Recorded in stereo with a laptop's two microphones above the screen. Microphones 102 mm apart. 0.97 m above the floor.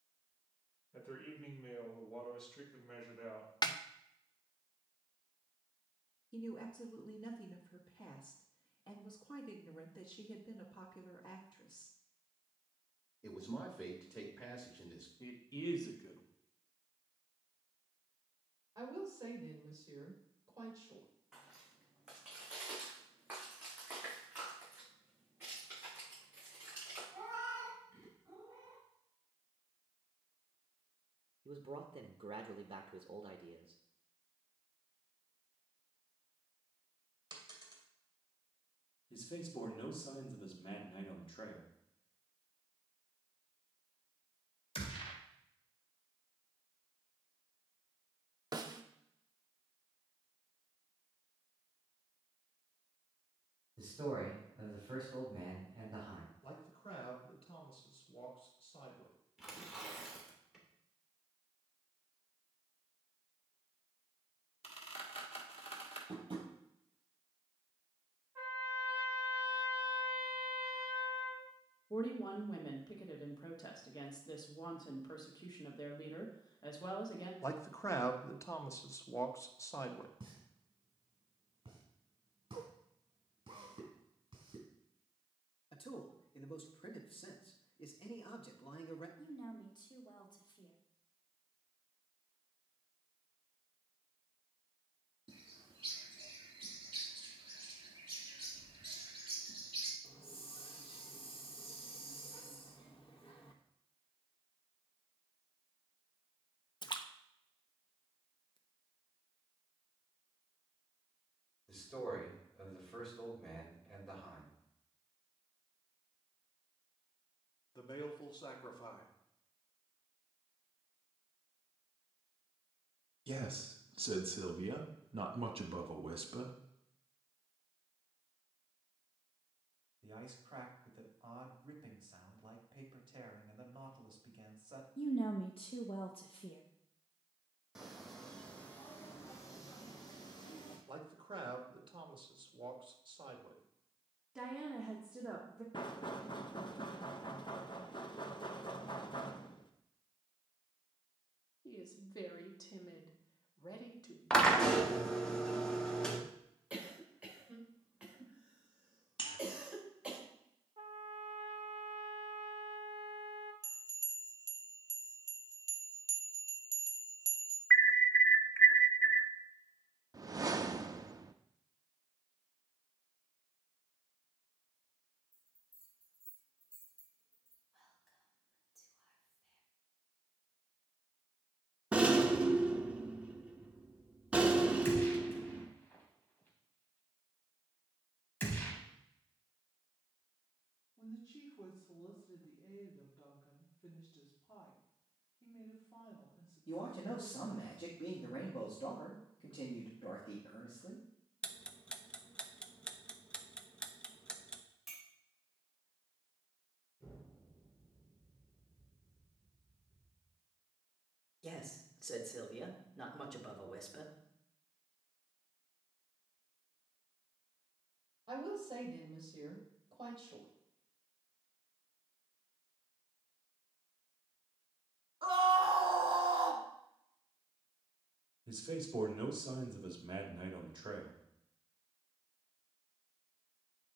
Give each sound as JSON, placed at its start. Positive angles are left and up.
{"t": 0.9, "sound": "a man speaking", "side_deg": 20, "distance_m": 3.5}
{"t": 3.6, "sound": "a snare drum", "side_deg": 45, "distance_m": 0.5}
{"t": 6.3, "sound": "a woman speaking", "side_deg": 45, "distance_m": 1.0}
{"t": 13.2, "sound": "a man speaking", "side_deg": 25, "distance_m": 1.2}
{"t": 15.2, "sound": "a man speaking", "side_deg": 40, "distance_m": 1.0}
{"t": 18.8, "sound": "a woman speaking", "side_deg": -35, "distance_m": 3.0}
{"t": 21.3, "sound": "footsteps", "side_deg": -5, "distance_m": 4.0}
{"t": 27.1, "sound": "a cat meowing", "side_deg": -30, "distance_m": 3.0}
{"t": 31.4, "sound": "a man speaking", "side_deg": -65, "distance_m": 0.7}
{"t": 37.3, "sound": "a dropped coin", "side_deg": -45, "distance_m": 2.0}
{"t": 39.1, "sound": "a man speaking", "side_deg": 60, "distance_m": 2.0}
{"t": 44.8, "sound": "a gunshot", "side_deg": 70, "distance_m": 1.9}
{"t": 48.5, "sound": "a snare drum", "side_deg": -40, "distance_m": 0.7}
{"t": 53.8, "sound": "a man speaking", "side_deg": -45, "distance_m": 3.5}
{"t": 56.4, "sound": "a man speaking", "side_deg": 70, "distance_m": 3.5}
{"t": 59.4, "sound": "tearing paper", "side_deg": 0, "distance_m": 2.5}
{"t": 64.6, "sound": "a squeak", "side_deg": 90, "distance_m": 1.5}
{"t": 66.1, "sound": "tapping", "side_deg": -55, "distance_m": 4.5}
{"t": 68.3, "sound": "a trumpet", "side_deg": -20, "distance_m": 4.5}
{"t": 71.9, "sound": "a woman speaking", "side_deg": 40, "distance_m": 1.1}
{"t": 77.4, "sound": "a man speaking", "side_deg": 30, "distance_m": 0.7}
{"t": 80.2, "sound": "a pop", "side_deg": -55, "distance_m": 3.0}
{"t": 85.7, "sound": "a man speaking", "side_deg": 60, "distance_m": 1.4}
{"t": 89.2, "sound": "a woman speaking", "side_deg": 45, "distance_m": 1.4}
{"t": 95.3, "sound": "a bird", "side_deg": -55, "distance_m": 2.5}
{"t": 100.0, "sound": "a hiss", "side_deg": 65, "distance_m": 1.0}
{"t": 106.8, "sound": "a splash", "side_deg": 50, "distance_m": 0.7}
{"t": 111.7, "sound": "a man speaking", "side_deg": 0, "distance_m": 5.0}
{"t": 117.8, "sound": "a man speaking", "side_deg": 45, "distance_m": 1.8}
{"t": 123.3, "sound": "a man speaking", "side_deg": -65, "distance_m": 1.3}
{"t": 130.0, "sound": "a man speaking", "side_deg": -50, "distance_m": 2.0}
{"t": 135.0, "sound": "a woman speaking", "side_deg": 65, "distance_m": 0.7}
{"t": 137.8, "sound": "footsteps", "side_deg": -5, "distance_m": 1.8}
{"t": 140.9, "sound": "a man speaking", "side_deg": -50, "distance_m": 1.4}
{"t": 144.3, "sound": "a woman speaking", "side_deg": -5, "distance_m": 1.6}
{"t": 145.7, "sound": "knocking", "side_deg": 50, "distance_m": 0.6}
{"t": 151.7, "sound": "a woman speaking", "side_deg": 40, "distance_m": 1.6}
{"t": 154.3, "sound": "a drill", "side_deg": 10, "distance_m": 1.5}
{"t": 156.7, "sound": "a cough", "side_deg": -10, "distance_m": 3.5}
{"t": 159.2, "sound": "a buzzer", "side_deg": 60, "distance_m": 1.3}
{"t": 160.8, "sound": "a trumpet", "side_deg": -75, "distance_m": 0.6}
{"t": 163.6, "sound": "a bell", "side_deg": -35, "distance_m": 0.6}
{"t": 167.7, "sound": "an alarm", "side_deg": 20, "distance_m": 0.6}
{"t": 170.1, "sound": "a whoosh", "side_deg": -35, "distance_m": 0.5}
{"t": 175.3, "sound": "a bell", "side_deg": 55, "distance_m": 1.9}
{"t": 177.7, "sound": "whispering", "side_deg": 0, "distance_m": 4.5}
{"t": 181.9, "sound": "a rattle", "side_deg": -15, "distance_m": 0.9}
{"t": 184.8, "sound": "a gunshot", "side_deg": 20, "distance_m": 2.5}
{"t": 191.0, "sound": "a woman speaking", "side_deg": 35, "distance_m": 2.5}
{"t": 196.7, "sound": "a man speaking", "side_deg": 55, "distance_m": 2.0}
{"t": 201.4, "sound": "ticking", "side_deg": 10, "distance_m": 0.8}
{"t": 204.9, "sound": "a clink", "side_deg": 0, "distance_m": 2.5}
{"t": 207.0, "sound": "an explosion", "side_deg": 30, "distance_m": 4.0}
{"t": 211.4, "sound": "a man speaking", "side_deg": 5, "distance_m": 2.5}
{"t": 218.3, "sound": "a woman speaking", "side_deg": -55, "distance_m": 4.5}
{"t": 225.2, "sound": "a scream", "side_deg": -60, "distance_m": 2.0}
{"t": 228.5, "sound": "a man speaking", "side_deg": -50, "distance_m": 2.0}